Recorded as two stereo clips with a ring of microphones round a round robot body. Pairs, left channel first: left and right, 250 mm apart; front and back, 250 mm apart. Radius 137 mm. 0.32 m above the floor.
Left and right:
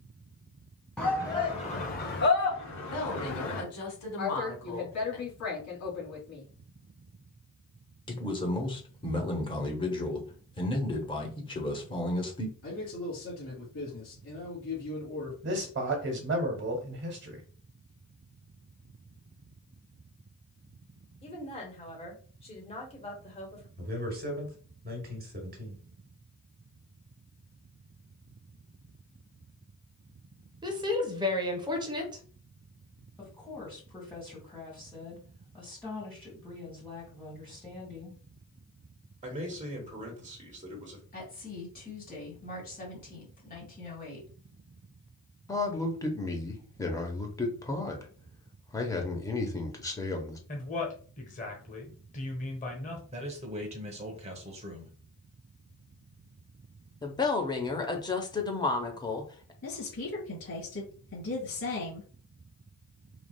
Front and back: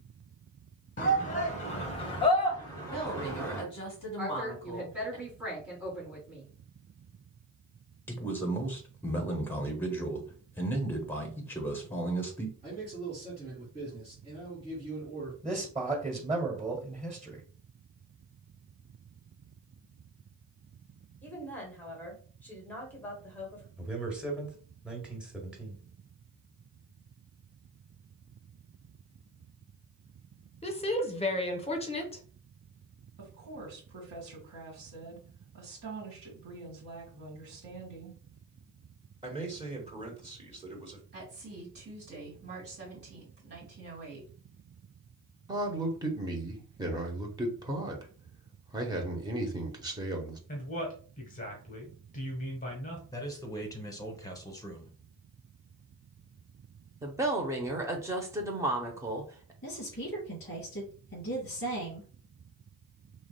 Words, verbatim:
Bellringer adjusted a Arthur, monocle. You had better be frank and open with me. It was a most melancholy ritual, and ended by each of us falling asleep. I mix a little sentiment with business, and I will give you an order. This spot is memorable in history. Even then, however, she did not give up the hope of... November seventh, nineteen seventeen. This is very unfortunate. Of course, Professor Kraft said, astonished at Brienne's lack of understanding. I may say in parentheses that it was a... At sea, Tuesday, March seventeenth, nineteen oh eight. Pod looked at me, and I looked at Pod. I hadn't anything to say on this. And what, exactly, do you mean by nothing? That is the way to Miss Oldcastle's room. The Bellringer adjusted a monocle. Missus Peterkin tasted and did the same.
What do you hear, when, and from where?
1.0 s a shout: 5° left, 1.1 m; by 3.6 s 80° left, 2 m
2.7 s a woman speaking: 70° left, 2.5 m
4.2 s a woman speaking: 95° left, 3 m
8.1 s a man speaking: 65° left, 1.1 m
12.6 s a man speaking: 105° left, 2.5 m
15.4 s a man speaking: 120° right, 1.3 m
21.2 s a woman speaking: 75° left, 1.3 m
23.8 s a man speaking: 95° right, 1.8 m
30.6 s a woman speaking: 35° right, 0.9 m
33.2 s a woman speaking: 170° left, 1.9 m
39.2 s a man speaking: 125° right, 1.2 m
41.1 s a woman speaking: 135° left, 2.5 m
45.5 s a man speaking: 140° left, 0.9 m
50.5 s a man speaking: 45° left, 1.2 m
53.1 s a man speaking: 60° right, 0.9 m
57.0 s a woman speaking: 125° left, 0.8 m
59.6 s a woman speaking: 50° left, 3 m